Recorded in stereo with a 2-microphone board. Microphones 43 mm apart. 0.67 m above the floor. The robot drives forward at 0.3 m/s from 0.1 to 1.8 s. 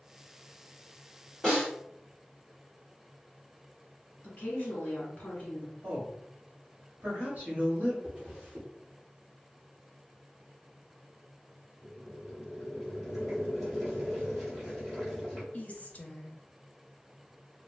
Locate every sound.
1.4 s a snare drum: centre (ahead or behind), 1.7 m
4.2 s a woman speaking: 35° left (ahead or behind), 1.3 m
5.8 s a woman speaking: 40° right (ahead or behind), 1.3 m
8.0 s a zipper: 35° right (ahead or behind), 1.5 m
11.8 s boiling: 5° right (ahead or behind), 1.8 m
15.5 s a woman speaking: 35° left (ahead or behind), 0.6 m